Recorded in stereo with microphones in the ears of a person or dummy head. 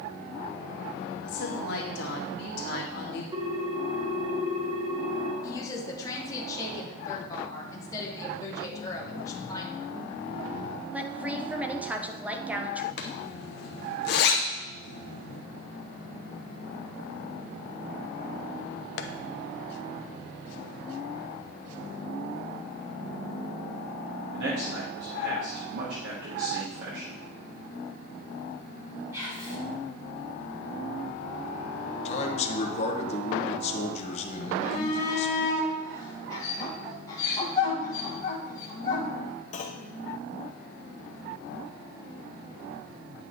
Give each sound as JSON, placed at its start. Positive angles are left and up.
{"t": 1.2, "sound": "a woman speaking", "side_deg": 65, "distance_m": 1.9}
{"t": 3.3, "sound": "a ringtone", "side_deg": -25, "distance_m": 2.0}
{"t": 5.4, "sound": "a woman speaking", "side_deg": 15, "distance_m": 2.0}
{"t": 10.9, "sound": "a woman speaking", "side_deg": -10, "distance_m": 1.1}
{"t": 13.0, "sound": "a zipper", "side_deg": 60, "distance_m": 1.0}
{"t": 19.0, "sound": "tapping", "side_deg": 70, "distance_m": 0.8}
{"t": 24.3, "sound": "a man speaking", "side_deg": -65, "distance_m": 2.0}
{"t": 29.1, "sound": "whispering", "side_deg": -20, "distance_m": 4.0}
{"t": 32.0, "sound": "a man speaking", "side_deg": 40, "distance_m": 1.7}
{"t": 34.6, "sound": "a shout", "side_deg": 15, "distance_m": 1.5}
{"t": 39.5, "sound": "a clunk", "side_deg": 45, "distance_m": 0.8}